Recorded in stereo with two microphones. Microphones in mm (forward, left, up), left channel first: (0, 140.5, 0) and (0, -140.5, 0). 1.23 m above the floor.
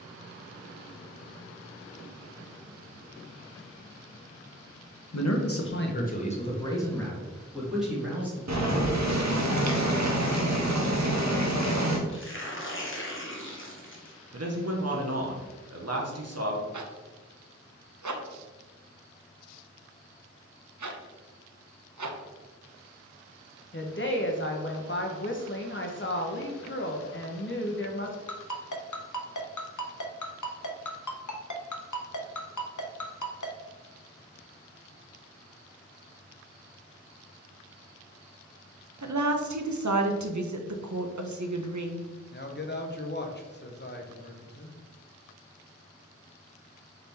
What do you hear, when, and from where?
5.1 s a man speaking: 65° left (ahead or behind), 0.8 m; by 8.4 s 5° right (ahead or behind), 2 m
8.5 s boiling: 65° right (ahead or behind), 0.8 m
12.1 s tearing paper: 40° left (ahead or behind), 0.9 m
14.3 s a man speaking: 55° right (ahead or behind), 1.0 m
16.7 s a zipper: 75° right (ahead or behind), 0.6 m
23.7 s a woman speaking: 40° left (ahead or behind), 0.8 m
28.3 s a ringtone: 80° left, 0.7 m
39.0 s a woman speaking: 70° right (ahead or behind), 0.6 m
42.3 s a man speaking: 35° left (ahead or behind), 0.7 m